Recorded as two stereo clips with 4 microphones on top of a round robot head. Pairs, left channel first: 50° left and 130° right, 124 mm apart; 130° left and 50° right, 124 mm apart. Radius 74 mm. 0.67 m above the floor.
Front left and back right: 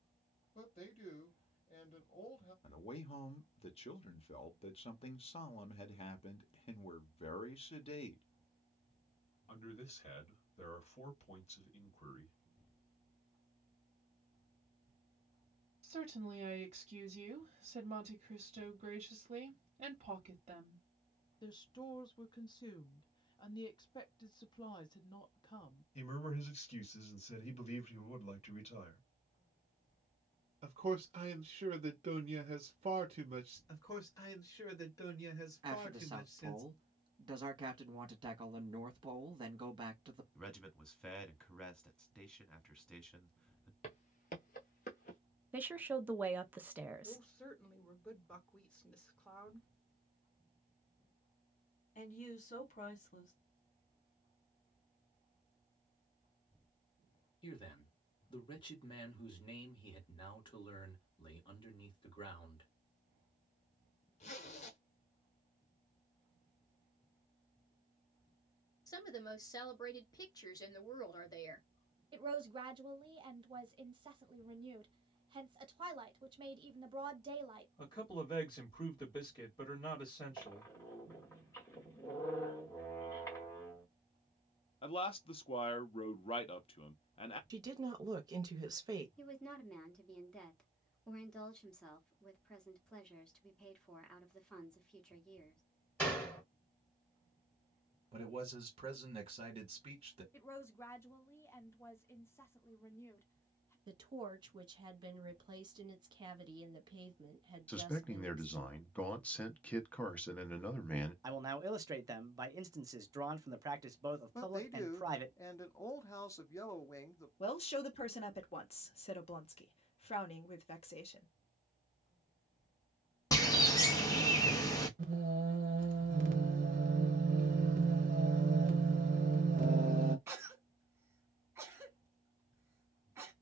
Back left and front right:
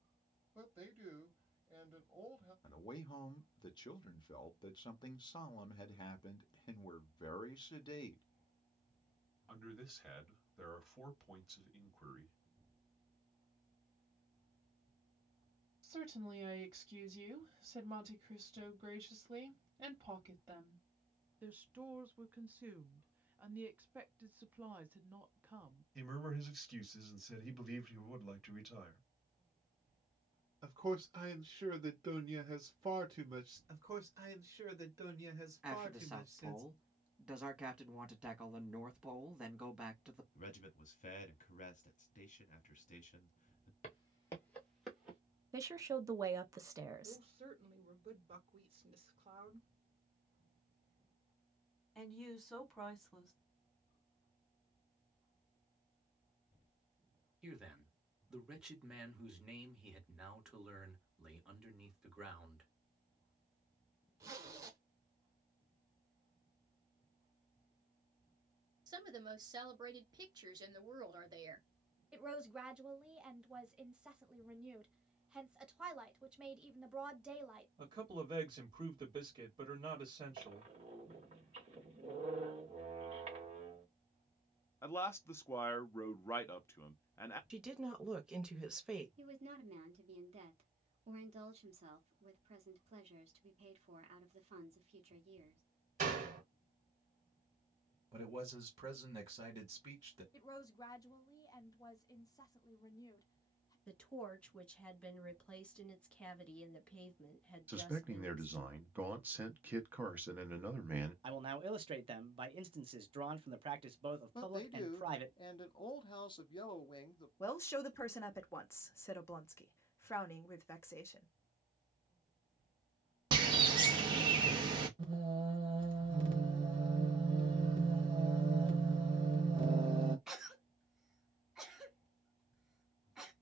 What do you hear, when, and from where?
0.6 s a man speaking: 25° left, 1.6 m
2.6 s a man speaking: 80° left, 0.7 m
9.5 s a man speaking: 35° left, 1.6 m
15.8 s a woman speaking: 110° right, 1.0 m
21.4 s a woman speaking: 20° left, 0.8 m
25.9 s a man speaking: 35° left, 1.6 m
30.6 s a man speaking: 100° right, 0.8 m
33.7 s a man speaking: 5° left, 1.6 m
35.6 s a man speaking: 130° right, 1.1 m
40.4 s a man speaking: 135° left, 1.0 m
43.8 s footsteps: 95° left, 0.8 m; by 45.2 s 25° left, 1.2 m
45.5 s a woman speaking: 70° right, 0.7 m
47.0 s a woman speaking: 30° right, 1.6 m
52.0 s a woman speaking: 40° left, 1.5 m
57.4 s a man speaking: 30° left, 1.4 m
64.2 s a zipper: 15° left, 0.8 m
68.9 s a woman speaking: straight ahead, 1.2 m
72.1 s a woman speaking: 130° right, 0.9 m
77.8 s a man speaking: 5° right, 1.3 m
80.4 s a squeak: 15° right, 1.4 m
84.8 s a man speaking: 65° left, 0.7 m
87.5 s a woman speaking: 130° right, 0.9 m
89.2 s a woman speaking: 30° right, 1.3 m
96.0 s a door slam: 30° right, 1.5 m
98.1 s a man speaking: 105° right, 1.3 m
100.3 s a woman speaking: 100° left, 0.8 m
103.9 s a woman speaking: 155° right, 0.9 m
107.7 s a man speaking: 5° right, 0.8 m
111.2 s a man speaking: 75° right, 0.7 m
114.3 s a man speaking: 105° left, 0.6 m
117.4 s a woman speaking: 65° left, 0.8 m
123.3 s a bird: 5° right, 0.9 m
125.0 s singing: 105° right, 0.6 m
130.3 s a cough: 130° right, 0.6 m